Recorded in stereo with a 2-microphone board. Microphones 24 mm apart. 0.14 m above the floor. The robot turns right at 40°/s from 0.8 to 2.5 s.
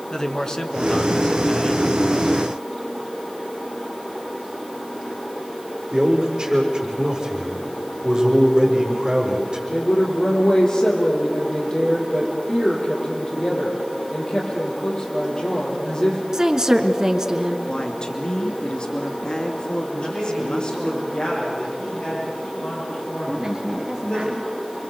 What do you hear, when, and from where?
0.1 s a man speaking: 100° left, 1.6 m; by 1.8 s 145° left, 1.6 m
5.9 s a man speaking: 35° right (ahead or behind), 7 m
9.7 s a woman speaking: 35° left (ahead or behind), 6 m
16.3 s a woman speaking: 30° right (ahead or behind), 1.8 m
17.7 s a woman speaking: 45° left (ahead or behind), 2.5 m
19.9 s a man speaking: 50° left (ahead or behind), 10 m
23.3 s a woman speaking: 25° right (ahead or behind), 2 m